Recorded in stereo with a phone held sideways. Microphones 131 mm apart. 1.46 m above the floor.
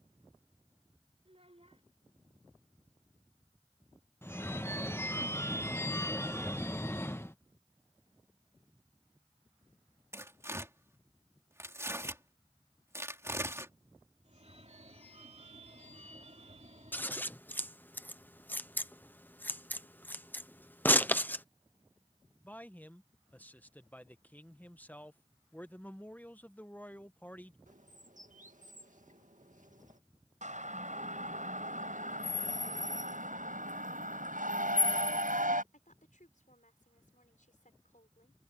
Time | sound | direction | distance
1.2 | a child speaking | 50° right (ahead or behind) | ?
4.2 | a phone ringing | 20° left (ahead or behind) | ?
10.1 | tearing paper | 20° right (ahead or behind) | ?
14.2 | a phone ringing | 55° right (ahead or behind) | ?
16.9 | scissors | 15° left (ahead or behind) | ?
22.4 | a man speaking | 15° left (ahead or behind) | ?
27.7 | a bird | 70° right (ahead or behind) | ?
30.4 | a siren | 65° right (ahead or behind) | ?
35.7 | a woman speaking | 75° left (ahead or behind) | ?